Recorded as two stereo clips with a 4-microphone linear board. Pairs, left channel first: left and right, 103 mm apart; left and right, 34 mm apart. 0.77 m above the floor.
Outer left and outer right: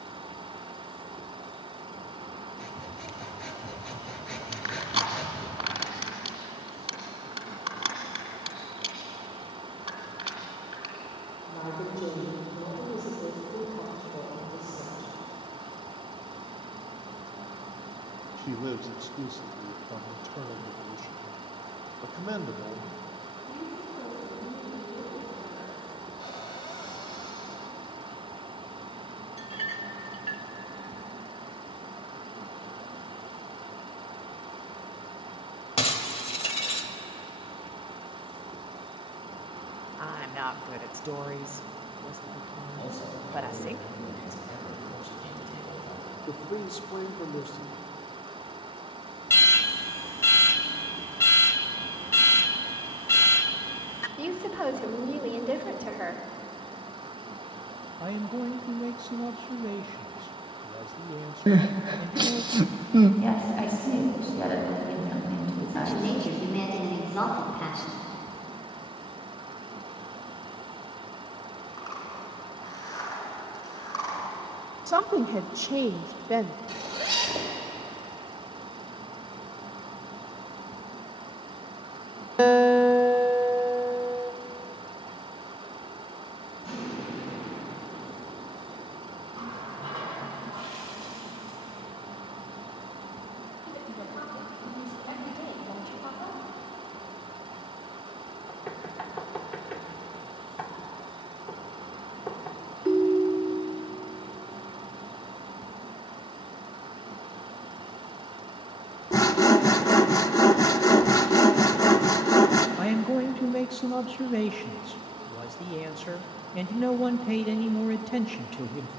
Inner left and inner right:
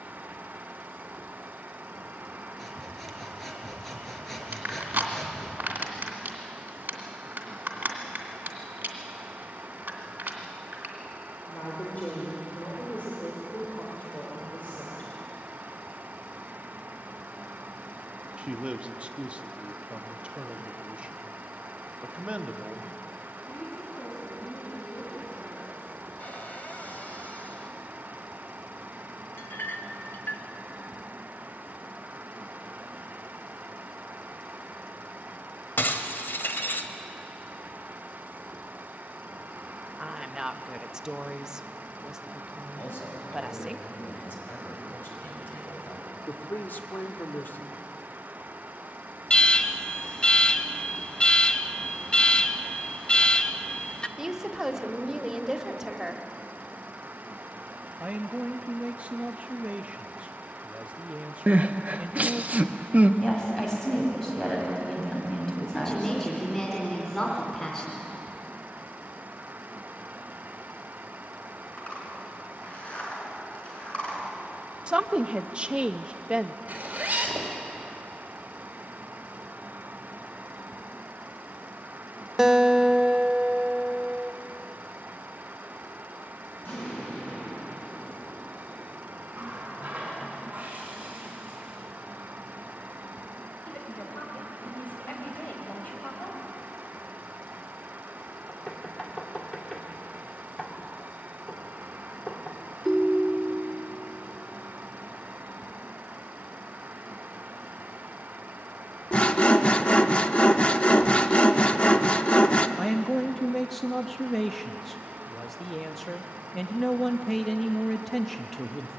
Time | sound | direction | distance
2.6 | sawing | 5° left (ahead or behind) | 3 m
4.5 | crushing | 65° right (ahead or behind) | 2.5 m
11.5 | a woman speaking | 45° left (ahead or behind) | 3 m
18.4 | a man speaking | 35° right (ahead or behind) | 1.0 m
23.5 | a woman speaking | 75° left (ahead or behind) | 8.5 m
26.2 | a cupboard door | 50° left (ahead or behind) | 1.8 m
29.4 | a clink | 75° left (ahead or behind) | 1.1 m
35.8 | breaking glass | 75° left (ahead or behind) | 1.2 m
40.0 | a woman speaking | 20° right (ahead or behind) | 0.6 m
42.8 | a man speaking | 80° left | 4.5 m
46.3 | a man speaking | 60° left (ahead or behind) | 1.4 m
49.3 | an alarm | 25° left (ahead or behind) | 0.5 m
54.2 | a woman speaking | 15° right (ahead or behind) | 1.4 m
58.0 | a man speaking | 40° right (ahead or behind) | 0.6 m
61.5 | crying | 45° right (ahead or behind) | 0.7 m
63.2 | a woman speaking | 15° left (ahead or behind) | 4 m
65.7 | a woman speaking | 15° left (ahead or behind) | 3 m
71.8 | a zipper | 35° left (ahead or behind) | 4 m
74.9 | a woman speaking | 30° right (ahead or behind) | 0.5 m
76.7 | a zipper | 50° right (ahead or behind) | 3 m
82.4 | a guitar | 15° right (ahead or behind) | 0.7 m
86.6 | an explosion | 75° left (ahead or behind) | 7.5 m
89.3 | a running tap | 40° right (ahead or behind) | 5 m
93.7 | a woman speaking | 45° left (ahead or behind) | 4 m
98.5 | knocking | 10° left (ahead or behind) | 2.0 m
102.8 | a ringtone | 5° right (ahead or behind) | 0.9 m
109.1 | sawing | 35° left (ahead or behind) | 0.7 m
112.8 | a man speaking | 5° left (ahead or behind) | 0.7 m